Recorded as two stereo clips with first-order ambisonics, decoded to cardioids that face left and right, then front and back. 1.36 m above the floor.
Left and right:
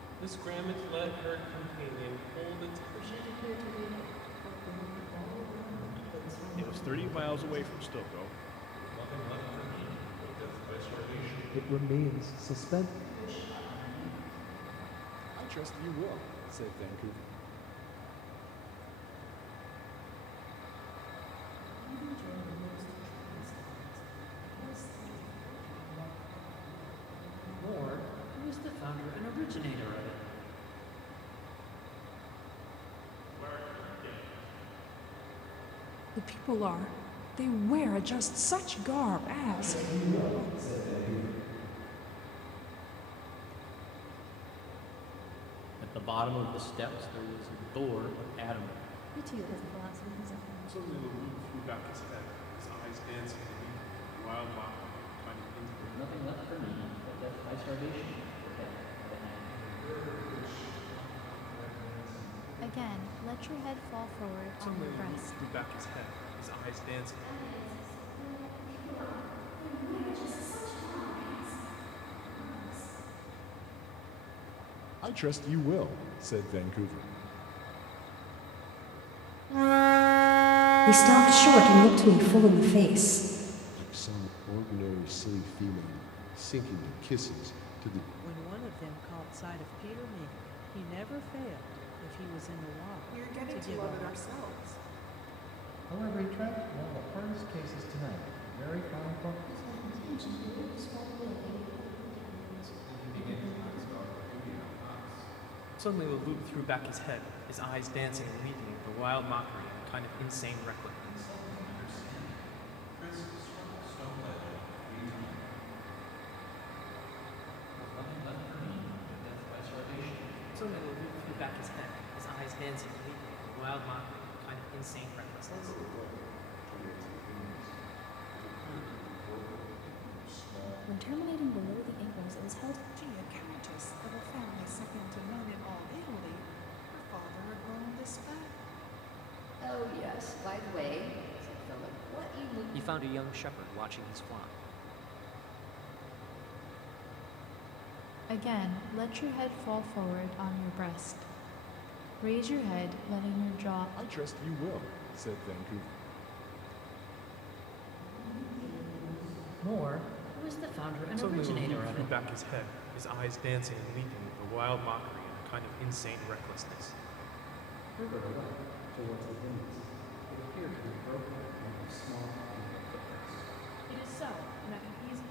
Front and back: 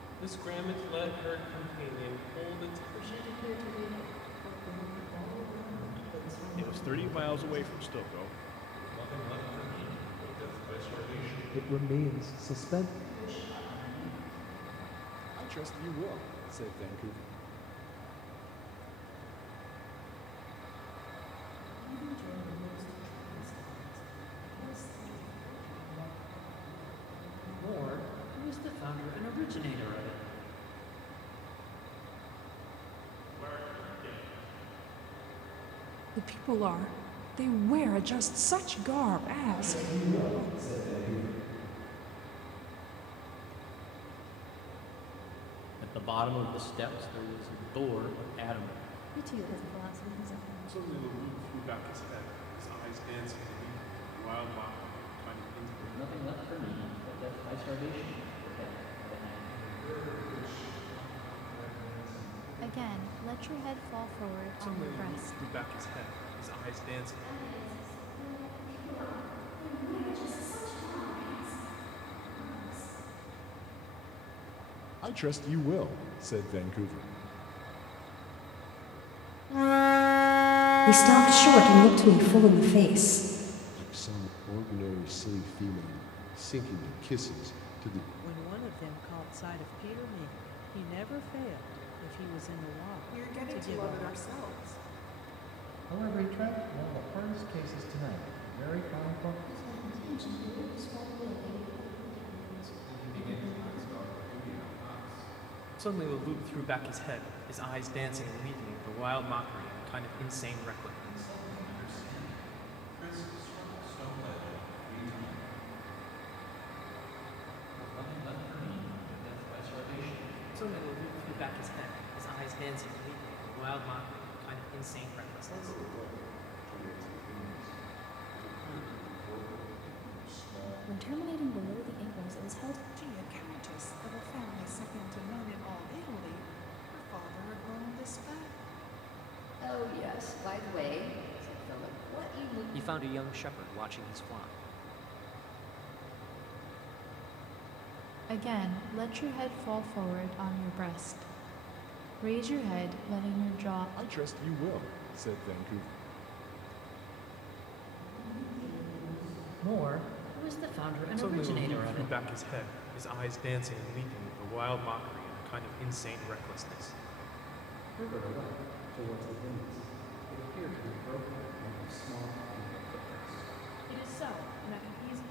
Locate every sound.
0.2 s a man speaking: 40° right, 2.5 m
2.9 s a woman speaking: straight ahead, 4.5 m
4.7 s a woman speaking: 120° left, 5.5 m
6.6 s a man speaking: 30° left, 0.7 m
8.7 s a man speaking: 60° left, 7.5 m
11.5 s a man speaking: 60° left, 0.7 m
13.0 s a man speaking: 70° left, 8.5 m
15.4 s a man speaking: 105° right, 0.8 m
21.6 s a woman speaking: 30° left, 6.5 m
27.6 s a woman speaking: 40° left, 3 m
33.4 s a man speaking: 80° left, 4.5 m
36.2 s a woman speaking: 150° left, 0.8 m
39.5 s a man speaking: 95° left, 8.5 m
45.8 s a man speaking: 35° left, 1.1 m
49.1 s a woman speaking: 5° right, 2 m
50.7 s a man speaking: 140° left, 3 m
55.8 s a man speaking: 55° left, 2.5 m
59.4 s a man speaking: 120° left, 8.5 m
62.6 s a woman speaking: 140° left, 0.6 m
64.6 s a man speaking: 105° left, 1.5 m
67.2 s a woman speaking: 90° left, 10 m
68.6 s a woman speaking: 65° left, 10 m
75.0 s a man speaking: 65° left, 0.7 m
79.5 s a flute: 65° right, 0.5 m
80.9 s a woman speaking: 20° left, 2 m
83.8 s a man speaking: 65° left, 1.0 m
88.2 s a woman speaking: 10° left, 0.7 m
93.1 s a woman speaking: 40° right, 2 m
95.9 s a man speaking: straight behind, 1.6 m
99.4 s a woman speaking: 40° left, 9 m
102.9 s a man speaking: 90° left, 6 m
105.8 s a man speaking: 100° left, 1.2 m
111.0 s a man speaking: 125° left, 9.5 m
117.8 s a man speaking: 90° left, 8 m
120.5 s a man speaking: 45° left, 2.0 m
125.5 s a man speaking: 105° left, 5 m
130.9 s a woman speaking: 85° left, 0.8 m
133.0 s a woman speaking: 60° left, 1.6 m
139.6 s a woman speaking: 25° left, 3.5 m
142.7 s a man speaking: 115° right, 0.6 m
148.3 s a woman speaking: 120° left, 0.9 m
154.0 s a man speaking: 175° left, 0.6 m
157.9 s a woman speaking: 125° left, 7 m
159.6 s a woman speaking: straight behind, 1.5 m
161.2 s a man speaking: 85° right, 1.1 m
168.0 s a man speaking: 95° left, 3 m
173.9 s a woman speaking: 25° left, 2.0 m